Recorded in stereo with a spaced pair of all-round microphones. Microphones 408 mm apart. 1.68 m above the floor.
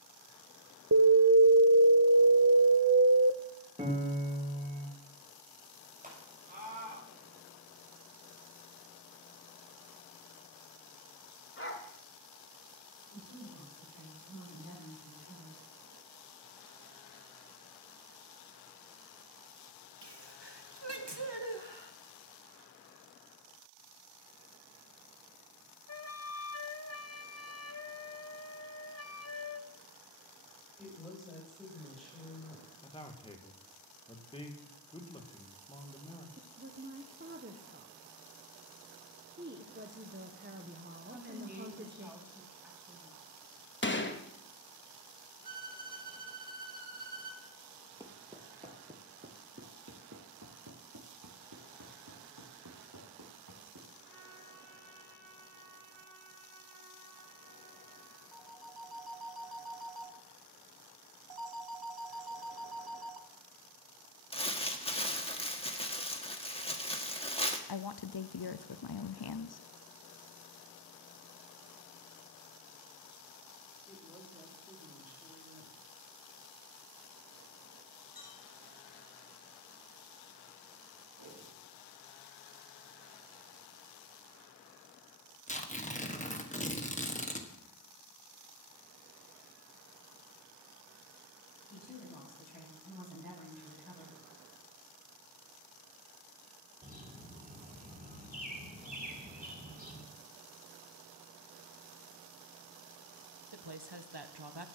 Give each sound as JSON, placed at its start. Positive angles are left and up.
{"t": 0.9, "sound": "an alarm", "side_deg": -45, "distance_m": 0.7}
{"t": 3.8, "sound": "a piano", "side_deg": -15, "distance_m": 3.0}
{"t": 6.0, "sound": "a scream", "side_deg": -20, "distance_m": 7.0}
{"t": 11.6, "sound": "a dog barking", "side_deg": 30, "distance_m": 1.7}
{"t": 13.1, "sound": "a woman speaking", "side_deg": 45, "distance_m": 7.0}
{"t": 20.0, "sound": "a sneeze", "side_deg": -80, "distance_m": 1.9}
{"t": 25.9, "sound": "a flute", "side_deg": 40, "distance_m": 0.8}
{"t": 30.8, "sound": "a woman speaking", "side_deg": 0, "distance_m": 6.5}
{"t": 32.8, "sound": "a man speaking", "side_deg": 15, "distance_m": 1.8}
{"t": 36.4, "sound": "a woman speaking", "side_deg": -25, "distance_m": 1.0}
{"t": 41.1, "sound": "a woman speaking", "side_deg": -5, "distance_m": 2.5}
{"t": 43.8, "sound": "a gunshot", "side_deg": 30, "distance_m": 1.1}
{"t": 45.4, "sound": "a violin", "side_deg": -65, "distance_m": 2.5}
{"t": 48.0, "sound": "footsteps", "side_deg": -10, "distance_m": 2.5}
{"t": 54.0, "sound": "a trumpet", "side_deg": -55, "distance_m": 6.0}
{"t": 58.3, "sound": "a phone ringing", "side_deg": -60, "distance_m": 1.3}
{"t": 64.3, "sound": "crumpling", "side_deg": 15, "distance_m": 1.4}
{"t": 67.7, "sound": "a woman speaking", "side_deg": 65, "distance_m": 0.6}
{"t": 73.9, "sound": "a woman speaking", "side_deg": -5, "distance_m": 4.0}
{"t": 78.2, "sound": "a clink", "side_deg": -70, "distance_m": 4.0}
{"t": 81.2, "sound": "a whoosh", "side_deg": -65, "distance_m": 4.0}
{"t": 85.5, "sound": "tearing paper", "side_deg": 20, "distance_m": 1.5}
{"t": 91.7, "sound": "a woman speaking", "side_deg": 20, "distance_m": 9.0}
{"t": 96.8, "sound": "a bird", "side_deg": -20, "distance_m": 2.0}
{"t": 103.5, "sound": "a woman speaking", "side_deg": -75, "distance_m": 1.3}